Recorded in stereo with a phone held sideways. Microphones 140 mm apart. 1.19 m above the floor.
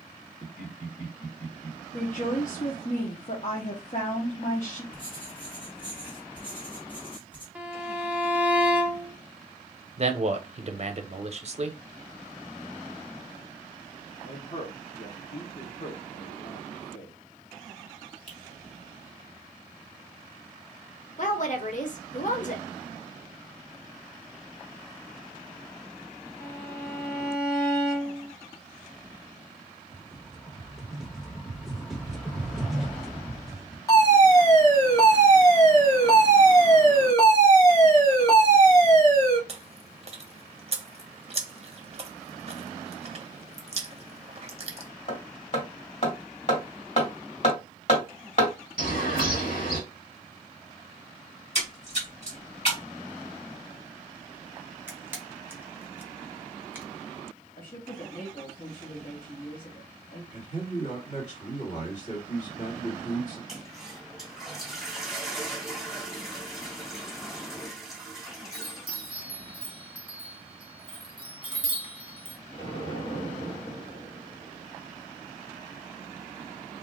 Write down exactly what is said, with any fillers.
Rejoice with me, for I have found my sheep. Then what? He demanded maliciously. I heard. You have deeply hurt. Well, whatever it is, who owns it? And Henriot next realized that these men were foods.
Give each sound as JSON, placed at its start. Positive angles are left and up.
{"t": 0.4, "sound": "laughter", "side_deg": 60, "distance_m": 1.5}
{"t": 1.9, "sound": "a woman speaking", "side_deg": 55, "distance_m": 0.8}
{"t": 4.9, "sound": "writing", "side_deg": 30, "distance_m": 1.3}
{"t": 7.5, "sound": "a violin", "side_deg": -10, "distance_m": 0.5}
{"t": 10.0, "sound": "a man speaking", "side_deg": -45, "distance_m": 0.5}
{"t": 14.2, "sound": "a man speaking", "side_deg": 60, "distance_m": 0.9}
{"t": 18.3, "sound": "a finger snap", "side_deg": 55, "distance_m": 1.8}
{"t": 21.2, "sound": "a woman speaking", "side_deg": 55, "distance_m": 0.7}
{"t": 26.4, "sound": "a violin", "side_deg": 20, "distance_m": 0.8}
{"t": 29.9, "sound": "a rattle", "side_deg": 0, "distance_m": 1.1}
{"t": 33.9, "sound": "a fire alarm", "side_deg": 20, "distance_m": 1.1}
{"t": 39.5, "sound": "chewing", "side_deg": -45, "distance_m": 0.6}
{"t": 45.1, "sound": "hammering", "side_deg": 50, "distance_m": 1.7}
{"t": 48.8, "sound": "a bird", "side_deg": 85, "distance_m": 1.6}
{"t": 51.5, "sound": "a splash", "side_deg": 45, "distance_m": 1.2}
{"t": 54.9, "sound": "a camera shutter", "side_deg": -15, "distance_m": 0.7}
{"t": 57.6, "sound": "a woman speaking", "side_deg": 70, "distance_m": 1.6}
{"t": 60.3, "sound": "a man speaking", "side_deg": 55, "distance_m": 1.8}
{"t": 63.5, "sound": "a toilet flushing", "side_deg": 0, "distance_m": 1.5}
{"t": 68.5, "sound": "a chime", "side_deg": -35, "distance_m": 0.9}
{"t": 72.5, "sound": "an explosion", "side_deg": 45, "distance_m": 1.7}